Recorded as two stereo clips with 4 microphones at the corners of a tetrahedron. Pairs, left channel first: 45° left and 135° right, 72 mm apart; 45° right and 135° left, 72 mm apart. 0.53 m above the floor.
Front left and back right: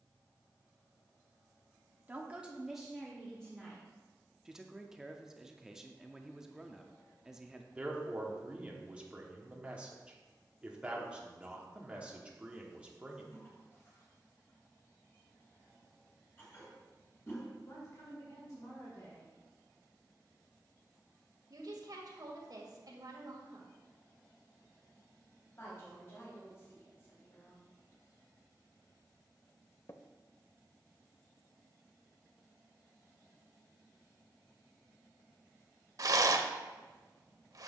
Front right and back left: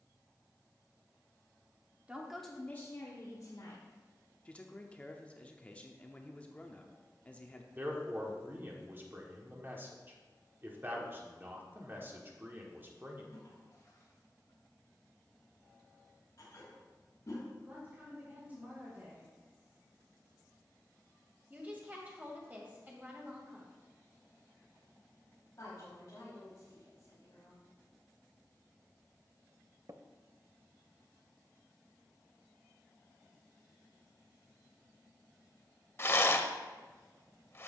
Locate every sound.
2.1 s a woman speaking: 175° right, 1.1 m; by 3.8 s 30° right, 1.9 m
4.5 s a man speaking: 70° right, 0.7 m
7.8 s a man speaking: 165° left, 1.2 m
13.3 s a toilet flushing: 5° right, 3 m
17.7 s a woman speaking: 75° left, 2 m
21.5 s a woman speaking: 160° right, 2.0 m
25.6 s a woman speaking: 5° right, 3.5 m
29.9 s tapping: 95° left, 0.5 m
36.0 s a rattle: 100° right, 0.5 m